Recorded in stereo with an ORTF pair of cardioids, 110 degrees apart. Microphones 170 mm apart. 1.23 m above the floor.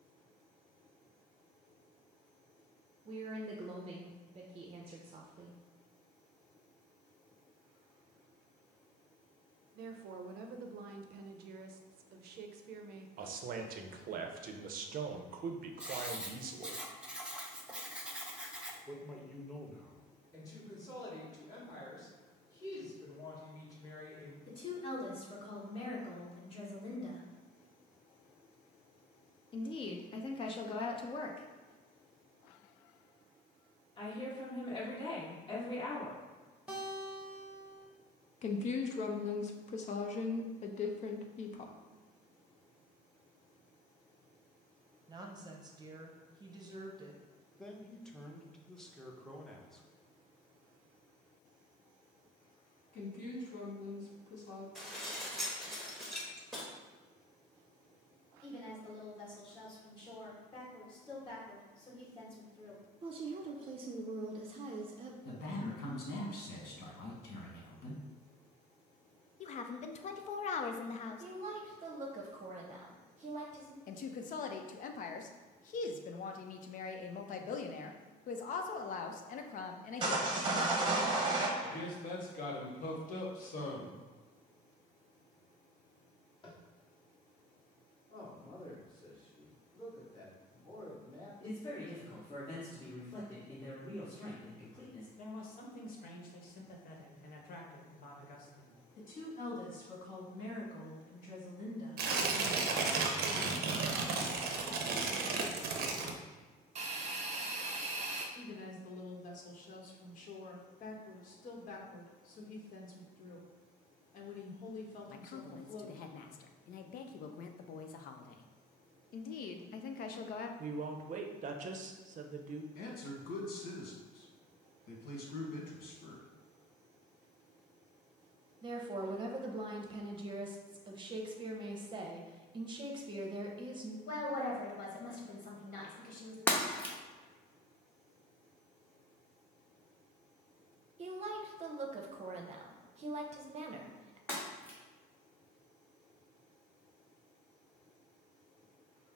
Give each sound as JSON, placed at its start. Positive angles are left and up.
{"t": 3.0, "sound": "a woman speaking", "azimuth_deg": -35, "distance_m": 0.6}
{"t": 9.8, "sound": "a woman speaking", "azimuth_deg": -65, "distance_m": 0.6}
{"t": 13.2, "sound": "a man speaking", "azimuth_deg": -60, "distance_m": 0.6}
{"t": 15.8, "sound": "writing", "azimuth_deg": -5, "distance_m": 0.5}
{"t": 18.9, "sound": "a man speaking", "azimuth_deg": 5, "distance_m": 0.9}
{"t": 20.3, "sound": "a woman speaking", "azimuth_deg": 20, "distance_m": 1.8}
{"t": 24.5, "sound": "a woman speaking", "azimuth_deg": 35, "distance_m": 1.5}
{"t": 29.5, "sound": "a woman speaking", "azimuth_deg": 30, "distance_m": 0.7}
{"t": 34.0, "sound": "a woman speaking", "azimuth_deg": 30, "distance_m": 1.5}
{"t": 36.7, "sound": "a guitar", "azimuth_deg": -5, "distance_m": 1.0}
{"t": 38.4, "sound": "a woman speaking", "azimuth_deg": 45, "distance_m": 0.7}
{"t": 45.1, "sound": "a woman speaking", "azimuth_deg": -25, "distance_m": 0.8}
{"t": 47.6, "sound": "a man speaking", "azimuth_deg": 5, "distance_m": 0.8}
{"t": 52.9, "sound": "a woman speaking", "azimuth_deg": 45, "distance_m": 1.9}
{"t": 54.8, "sound": "dishes clattering", "azimuth_deg": 0, "distance_m": 1.0}
{"t": 58.4, "sound": "a woman speaking", "azimuth_deg": 30, "distance_m": 1.9}
{"t": 63.0, "sound": "a woman speaking", "azimuth_deg": -35, "distance_m": 0.5}
{"t": 65.2, "sound": "a man speaking", "azimuth_deg": 70, "distance_m": 1.3}
{"t": 69.4, "sound": "a woman speaking", "azimuth_deg": 45, "distance_m": 0.6}
{"t": 71.2, "sound": "a woman speaking", "azimuth_deg": -35, "distance_m": 0.8}
{"t": 73.9, "sound": "a woman speaking", "azimuth_deg": 50, "distance_m": 0.6}
{"t": 80.0, "sound": "sawing", "azimuth_deg": -30, "distance_m": 0.8}
{"t": 81.6, "sound": "a man speaking", "azimuth_deg": 55, "distance_m": 1.3}
{"t": 86.4, "sound": "tapping", "azimuth_deg": 30, "distance_m": 1.4}
{"t": 88.1, "sound": "a man speaking", "azimuth_deg": 25, "distance_m": 1.8}
{"t": 91.4, "sound": "a man speaking", "azimuth_deg": 30, "distance_m": 1.6}
{"t": 95.2, "sound": "a man speaking", "azimuth_deg": 60, "distance_m": 1.1}
{"t": 99.0, "sound": "a woman speaking", "azimuth_deg": 50, "distance_m": 1.8}
{"t": 102.0, "sound": "tearing paper", "azimuth_deg": -65, "distance_m": 0.6}
{"t": 106.8, "sound": "a hiss", "azimuth_deg": -40, "distance_m": 0.8}
{"t": 108.3, "sound": "a woman speaking", "azimuth_deg": 50, "distance_m": 1.1}
{"t": 115.1, "sound": "a woman speaking", "azimuth_deg": 60, "distance_m": 0.5}
{"t": 119.1, "sound": "a woman speaking", "azimuth_deg": 60, "distance_m": 0.6}
{"t": 120.6, "sound": "a woman speaking", "azimuth_deg": -50, "distance_m": 0.6}
{"t": 122.8, "sound": "a man speaking", "azimuth_deg": 70, "distance_m": 1.3}
{"t": 128.6, "sound": "a woman speaking", "azimuth_deg": -30, "distance_m": 0.8}
{"t": 134.1, "sound": "a woman speaking", "azimuth_deg": 55, "distance_m": 1.4}
{"t": 136.5, "sound": "breaking glass", "azimuth_deg": 10, "distance_m": 0.9}
{"t": 141.0, "sound": "a woman speaking", "azimuth_deg": -40, "distance_m": 0.7}
{"t": 144.3, "sound": "breaking glass", "azimuth_deg": 10, "distance_m": 1.9}